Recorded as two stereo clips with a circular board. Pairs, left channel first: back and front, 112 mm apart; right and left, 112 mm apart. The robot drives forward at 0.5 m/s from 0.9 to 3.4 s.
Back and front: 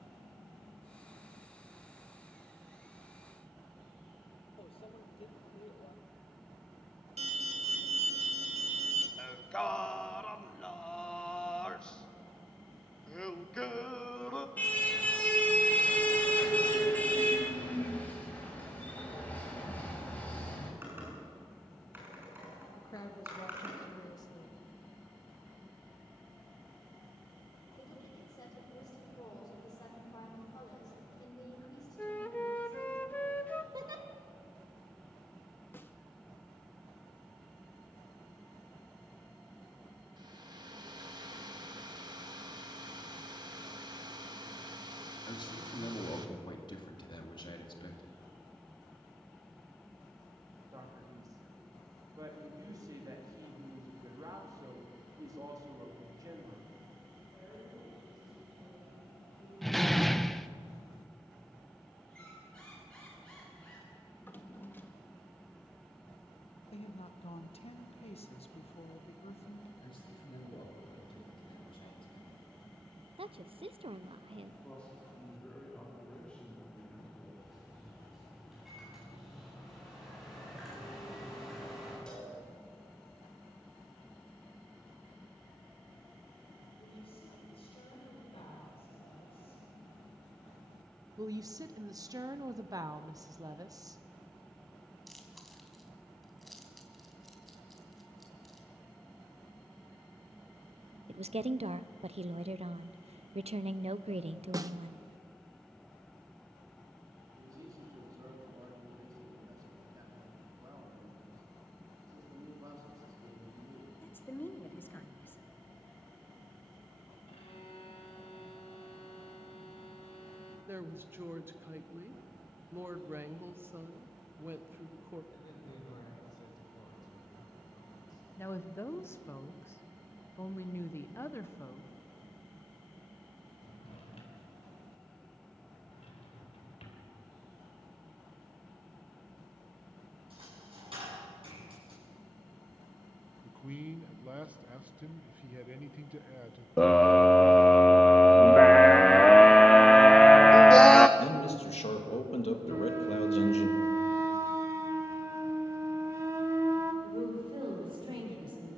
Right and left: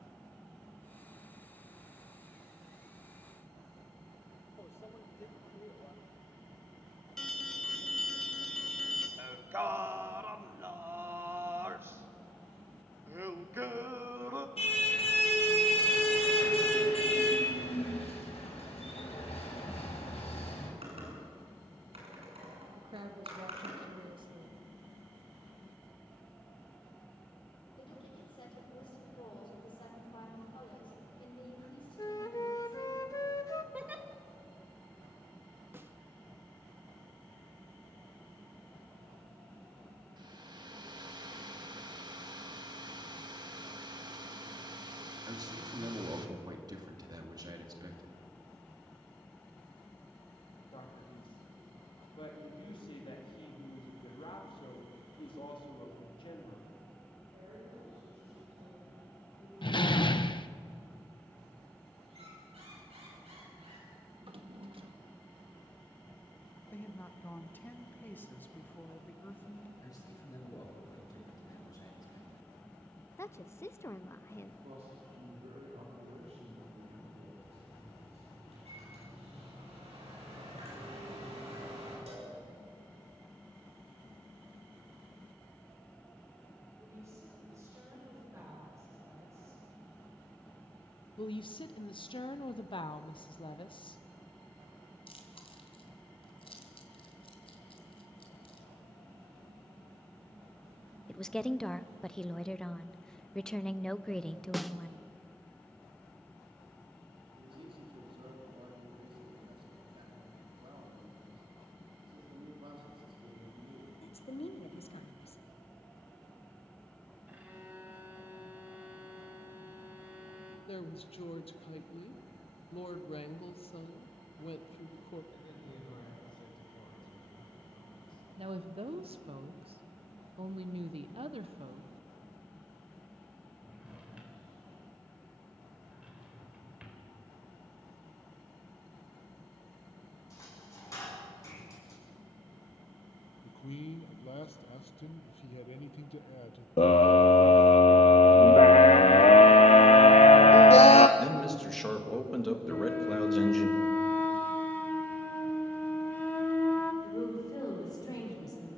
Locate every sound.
4.6 s a microwave: 155° right, 0.8 m
7.2 s an alarm: 5° right, 2.5 m
9.2 s singing: 110° left, 1.1 m
14.6 s a car horn: 105° right, 5.5 m
20.8 s typing on a keyboard: 70° left, 6.5 m
22.7 s a woman speaking: 130° left, 1.9 m
27.8 s a woman speaking: 130° right, 6 m
32.0 s a flute: 115° right, 0.9 m
33.7 s a giggle: 20° left, 1.5 m
35.7 s a snare drum: 135° left, 1.0 m
40.2 s a hair dryer: 45° left, 1.5 m
45.3 s a man speaking: 140° left, 2.5 m
50.7 s a man speaking: 55° right, 3 m
57.2 s a woman speaking: 90° left, 7.5 m
59.6 s a door slam: 90° right, 0.7 m
62.1 s a squeak: 100° left, 10 m
64.1 s a drawer: 110° left, 1.4 m
66.7 s a woman speaking: 160° right, 1.5 m
69.8 s a man speaking: 140° right, 8 m
73.2 s a woman speaking: 25° right, 0.7 m
74.6 s a man speaking: 100° left, 3.5 m
77.4 s a microwave: 85° left, 10 m
82.1 s a cowbell: 100° left, 5.5 m
86.8 s a woman speaking: 150° left, 5.5 m
91.2 s a woman speaking: 55° right, 0.7 m
95.1 s chewing: 90° right, 2.5 m
101.1 s a woman speaking: 5° right, 0.6 m
104.5 s a snare drum: straight ahead, 0.8 m
107.3 s a man speaking: 55° left, 3.5 m
114.0 s a woman speaking: 110° right, 1.2 m
117.3 s a violin: 165° left, 4 m
120.7 s a woman speaking: 70° right, 1.3 m
125.3 s a man speaking: 130° right, 5 m
128.4 s a woman speaking: 115° left, 0.9 m
133.6 s a drawer: 170° left, 4 m
140.3 s a dropped coin: 30° right, 8 m
143.4 s a man speaking: 75° right, 0.9 m
146.8 s a scream: 95° right, 0.5 m
151.2 s a man speaking: 175° right, 2 m
152.7 s a flute: 30° right, 1.4 m
157.0 s a woman speaking: 40° right, 6 m